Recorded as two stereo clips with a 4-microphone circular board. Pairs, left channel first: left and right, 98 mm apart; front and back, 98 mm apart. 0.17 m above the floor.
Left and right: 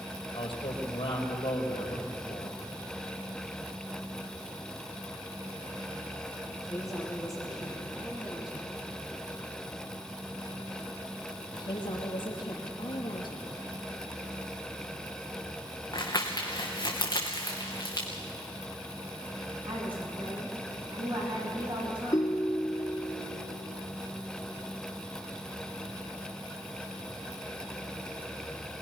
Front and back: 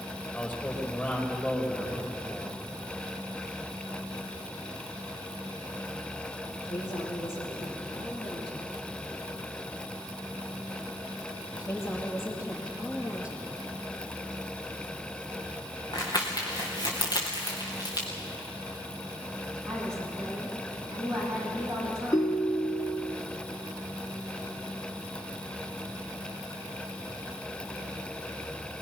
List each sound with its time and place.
0.3 s a man speaking: 70° left, 5 m
6.5 s a woman speaking: 5° right, 7 m
11.5 s a woman speaking: 55° left, 4.5 m
15.9 s crumpling: 40° left, 3.5 m
19.6 s a woman speaking: 85° right, 8.5 m
22.1 s a ringtone: 45° left, 1.4 m